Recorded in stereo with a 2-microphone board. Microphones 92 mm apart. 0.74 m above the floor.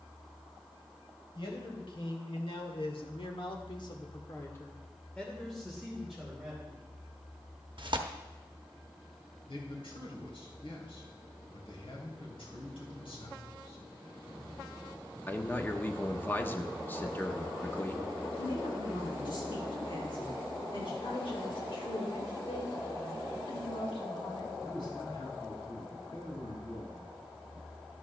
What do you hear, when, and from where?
1.4 s a man speaking: 70° left (ahead or behind), 3 m; by 6.8 s 15° right (ahead or behind), 3 m
7.8 s tearing paper: 60° right (ahead or behind), 0.9 m
9.5 s a man speaking: 75° left (ahead or behind), 3.5 m
15.3 s a man speaking: 25° left (ahead or behind), 0.9 m
18.4 s a woman speaking: 60° left (ahead or behind), 5.5 m
21.0 s a woman speaking: 70° left (ahead or behind), 3 m
24.6 s a man speaking: 55° left (ahead or behind), 5.5 m